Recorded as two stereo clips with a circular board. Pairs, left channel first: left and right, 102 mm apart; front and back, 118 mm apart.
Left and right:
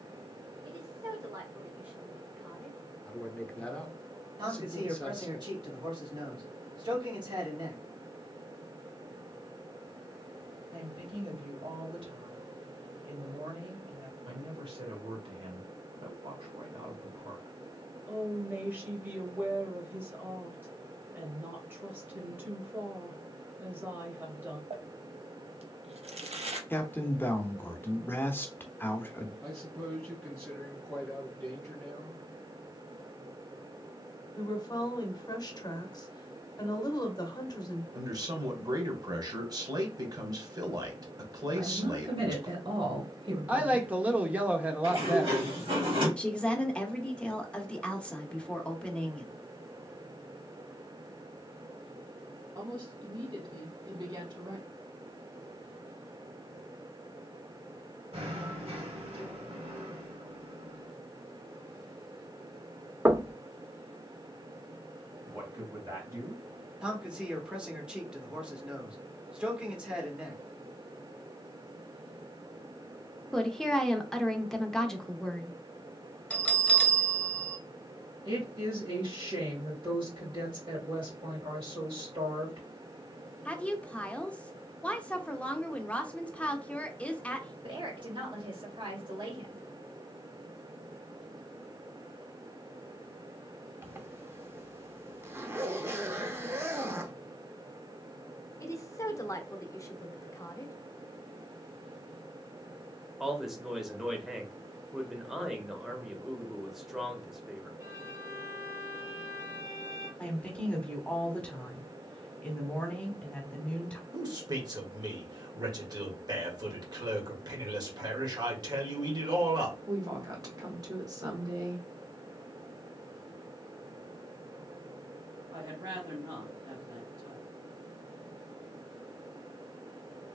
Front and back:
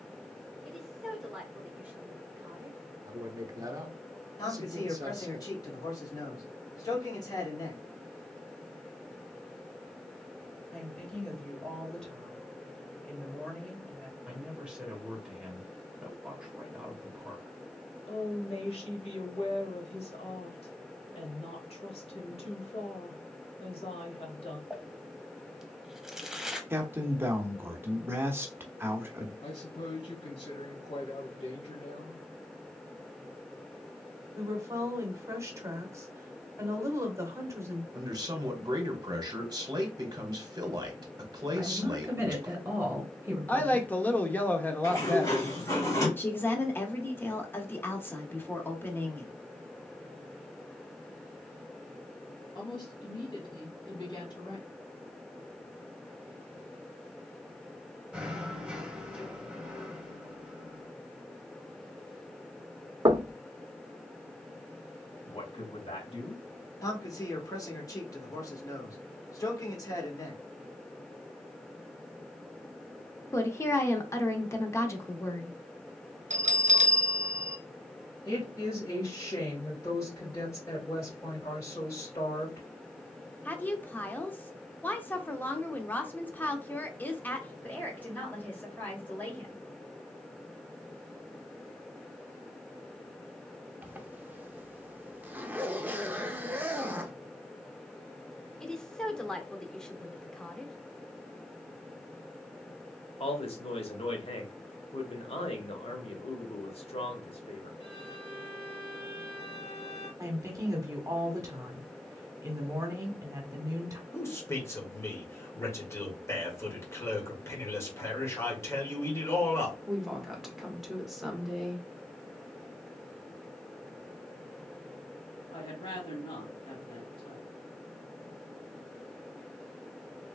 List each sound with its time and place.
0.6 s a woman speaking: 90° right, 1.4 m; by 2.8 s 140° left, 1.1 m
3.0 s a man speaking: 155° left, 0.8 m
4.4 s a man speaking: 55° right, 2.5 m
10.7 s a woman speaking: 80° right, 2 m
14.2 s a man speaking: 100° right, 2 m
18.1 s a woman speaking: 20° right, 1.7 m
24.7 s crumpling: 95° right, 0.7 m
26.7 s a man speaking: 130° left, 0.8 m
29.4 s a man speaking: 15° left, 1.9 m
34.4 s a woman speaking: 120° left, 1.1 m
37.9 s a man speaking: 130° right, 1.3 m
41.6 s a woman speaking: 115° right, 2 m
43.5 s a woman speaking: 40° right, 0.7 m
44.8 s a sliding door: 60° right, 2 m
46.2 s a woman speaking: 30° left, 0.8 m
52.5 s a woman speaking: 50° right, 2 m
58.1 s knocking: 100° right, 1.6 m
63.0 s knocking: 150° right, 0.5 m
65.2 s a man speaking: 30° right, 2.5 m
66.8 s a man speaking: 15° right, 1.4 m
73.3 s a woman speaking: 15° left, 0.7 m
76.3 s a bell: 170° left, 0.7 m
78.2 s a woman speaking: 50° right, 2.5 m
83.5 s a woman speaking: 40° left, 0.7 m
87.6 s a woman speaking: 70° right, 2 m
93.8 s a zipper: 125° right, 0.6 m
98.6 s a woman speaking: 80° left, 0.8 m
103.2 s a man speaking: 5° right, 1.2 m
107.8 s a violin: 30° right, 1.7 m
110.2 s a woman speaking: 155° left, 1.3 m
114.1 s a man speaking: 60° right, 1.6 m
119.9 s a woman speaking: 95° right, 1.2 m
125.5 s a woman speaking: 40° right, 2.5 m